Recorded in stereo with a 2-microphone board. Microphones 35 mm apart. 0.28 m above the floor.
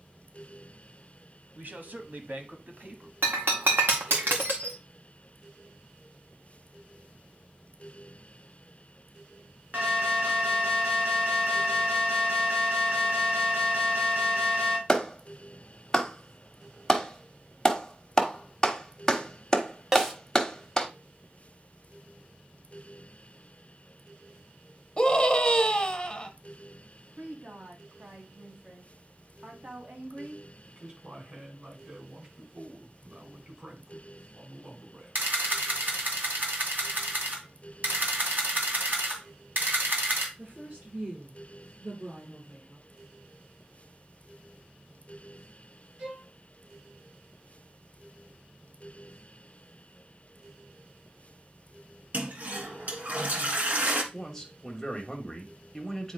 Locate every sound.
1.6 s a man speaking: 55° right (ahead or behind), 1.4 m; by 3.1 s 45° right (ahead or behind), 1.6 m
3.2 s breaking glass: 70° right (ahead or behind), 2 m
9.7 s an alarm: 45° right (ahead or behind), 2.5 m
14.9 s a clap: 10° left (ahead or behind), 1.1 m
19.9 s a snare drum: 15° right (ahead or behind), 1.1 m
25.0 s a scream: 25° left (ahead or behind), 1.0 m
27.2 s a woman speaking: 55° right (ahead or behind), 2 m
30.6 s a man speaking: 35° right (ahead or behind), 3.5 m
35.1 s a camera shutter: 55° right (ahead or behind), 2.5 m
40.4 s a woman speaking: 50° right (ahead or behind), 3.5 m
46.0 s a violin: 35° right (ahead or behind), 3 m
52.1 s a toilet flushing: 50° right (ahead or behind), 1.5 m
54.1 s a man speaking: 10° left (ahead or behind), 1.1 m